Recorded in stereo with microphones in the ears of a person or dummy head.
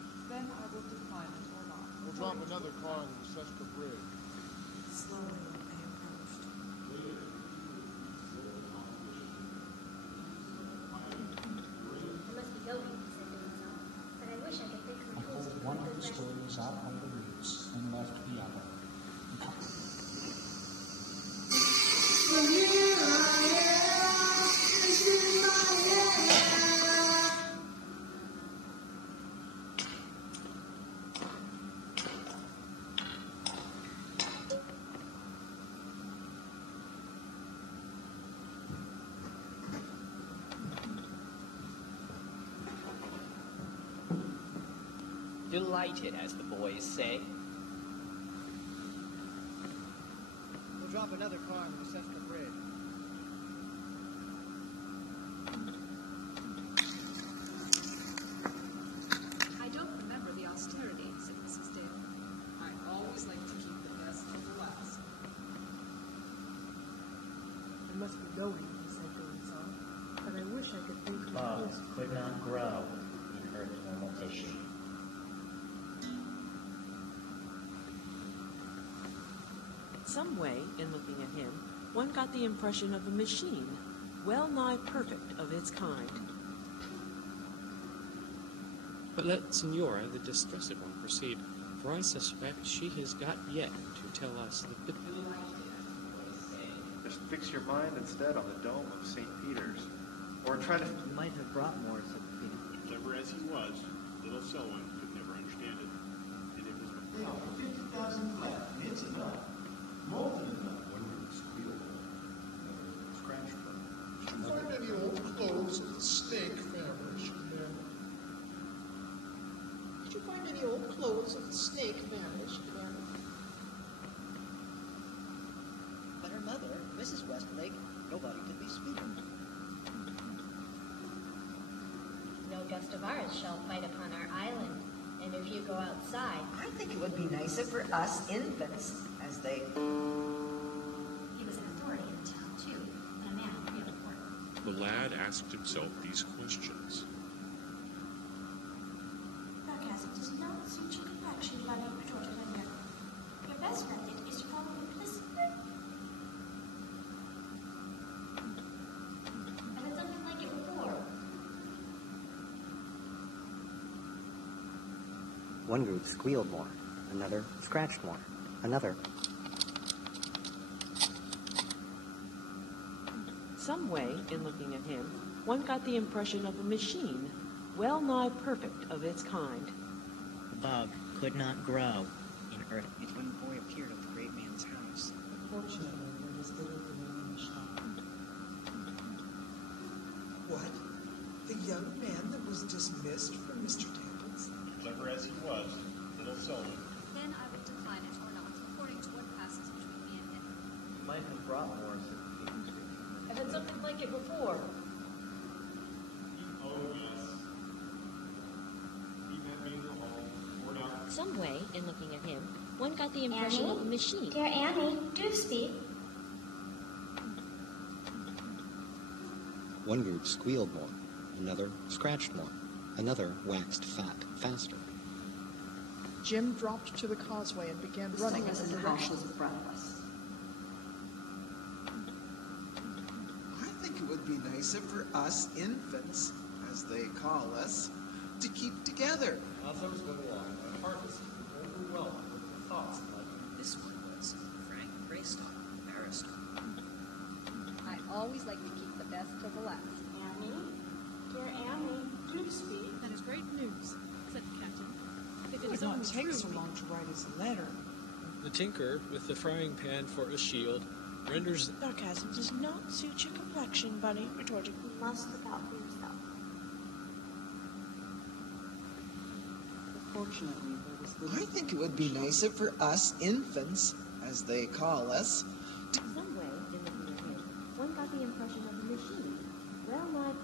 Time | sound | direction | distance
0.3 | a woman speaking | 5° left (ahead or behind) | 3 m
2.0 | a man speaking | 30° left (ahead or behind) | 0.8 m
4.9 | a woman speaking | 70° left (ahead or behind) | 8.5 m
6.8 | a man speaking | 30° left (ahead or behind) | 8.5 m
12.3 | a woman speaking | 10° right (ahead or behind) | 5 m
15.2 | a man speaking | 35° right (ahead or behind) | 6 m
19.6 | singing | 15° right (ahead or behind) | 6.5 m
26.3 | a gunshot | 45° right (ahead or behind) | 4.5 m
29.8 | chopping | 65° left (ahead or behind) | 7 m
34.5 | a cowbell | 55° right (ahead or behind) | 1.2 m
38.7 | footsteps | 60° left (ahead or behind) | 3.5 m
45.5 | a man speaking | 35° left (ahead or behind) | 1.3 m
50.8 | a man speaking | 55° right (ahead or behind) | 0.9 m
56.8 | tearing paper | 20° right (ahead or behind) | 1.2 m
59.6 | a woman speaking | 85° right | 3 m
62.6 | a woman speaking | 80° left | 4 m
67.9 | a woman speaking | 10° right (ahead or behind) | 1.5 m
71.2 | a man speaking | centre (ahead or behind) | 4 m
76.0 | dishes clattering | 75° right (ahead or behind) | 2 m
80.1 | a woman speaking | 60° left (ahead or behind) | 0.9 m
86.8 | a whoosh | 5° left (ahead or behind) | 4 m
89.2 | a man speaking | 35° right (ahead or behind) | 0.7 m
95.0 | a man speaking | 70° left (ahead or behind) | 8 m
97.0 | a man speaking | 50° left (ahead or behind) | 2.5 m
101.0 | a man speaking | 70° left (ahead or behind) | 1.1 m
102.7 | a man speaking | 40° left (ahead or behind) | 2.5 m
107.1 | a man speaking | 20° left (ahead or behind) | 9.5 m
110.9 | a man speaking | 65° left (ahead or behind) | 6.5 m
114.2 | a man speaking | 55° right (ahead or behind) | 5.5 m
120.0 | a man speaking | 30° right (ahead or behind) | 4.5 m
126.2 | a man speaking | 45° left (ahead or behind) | 1.8 m
132.4 | a woman speaking | centre (ahead or behind) | 6 m
136.5 | a woman speaking | 5° right (ahead or behind) | 5.5 m
139.8 | a guitar | 5° left (ahead or behind) | 2.5 m
141.4 | a woman speaking | 65° left (ahead or behind) | 9 m
144.7 | a man speaking | 50° right (ahead or behind) | 0.8 m
149.7 | a woman speaking | 80° left | 7.5 m
155.4 | a flute | 35° right (ahead or behind) | 0.8 m
159.8 | a woman speaking | 45° left (ahead or behind) | 7.5 m
165.7 | a man speaking | 15° right (ahead or behind) | 0.7 m
169.0 | cutlery clinking | 35° right (ahead or behind) | 0.6 m
173.6 | a woman speaking | centre (ahead or behind) | 1.4 m
180.5 | a man speaking | 45° left (ahead or behind) | 0.8 m
183.0 | a man speaking | 45° right (ahead or behind) | 1.3 m
185.3 | a woman speaking | 35° right (ahead or behind) | 4 m
190.5 | a woman speaking | 65° left (ahead or behind) | 4 m
194.7 | a man speaking | 20° left (ahead or behind) | 5.5 m
197.1 | a woman speaking | 70° left (ahead or behind) | 2.5 m
200.9 | a man speaking | 35° left (ahead or behind) | 4.5 m
203.3 | a woman speaking | 30° left (ahead or behind) | 5 m
206.3 | a man speaking | 30° left (ahead or behind) | 8.5 m
211.1 | a woman speaking | 40° left (ahead or behind) | 1.1 m
213.3 | a woman speaking | 15° left (ahead or behind) | 5 m
219.8 | a man speaking | 30° right (ahead or behind) | 0.5 m
226.2 | a woman speaking | 5° left (ahead or behind) | 1.4 m
228.1 | a woman speaking | 80° left | 3.5 m
233.5 | a woman speaking | 70° left (ahead or behind) | 1.5 m
239.5 | a man speaking | 40° left (ahead or behind) | 5.5 m
243.6 | a man speaking | 65° right (ahead or behind) | 2.5 m
247.8 | a woman speaking | 10° left (ahead or behind) | 1.2 m
250.1 | a woman speaking | 20° left (ahead or behind) | 5.5 m
253.0 | a woman speaking | 70° right (ahead or behind) | 0.6 m
255.6 | a woman speaking | 40° left (ahead or behind) | 2 m
258.4 | a man speaking | 55° left (ahead or behind) | 0.5 m
261.8 | a woman speaking | 55° left (ahead or behind) | 1.0 m
264.8 | a woman speaking | 15° left (ahead or behind) | 3.5 m
269.9 | a woman speaking | 5° left (ahead or behind) | 2.5 m
271.3 | a woman speaking | 30° right (ahead or behind) | 1.0 m
276.1 | a woman speaking | 45° left (ahead or behind) | 1.9 m